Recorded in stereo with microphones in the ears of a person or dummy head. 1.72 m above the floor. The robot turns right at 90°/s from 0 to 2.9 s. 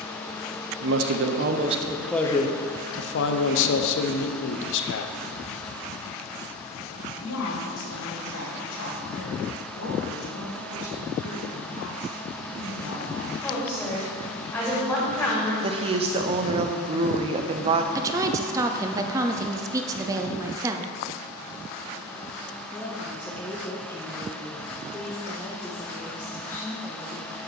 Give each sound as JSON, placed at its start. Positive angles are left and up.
{"t": 0.8, "sound": "a man speaking", "azimuth_deg": -110, "distance_m": 0.8}
{"t": 7.2, "sound": "a woman speaking", "side_deg": 80, "distance_m": 3.0}
{"t": 13.4, "sound": "a woman speaking", "side_deg": 5, "distance_m": 2.5}
{"t": 15.6, "sound": "a woman speaking", "side_deg": -35, "distance_m": 0.6}
{"t": 17.9, "sound": "a woman speaking", "side_deg": -15, "distance_m": 0.6}
{"t": 22.7, "sound": "a woman speaking", "side_deg": 15, "distance_m": 1.3}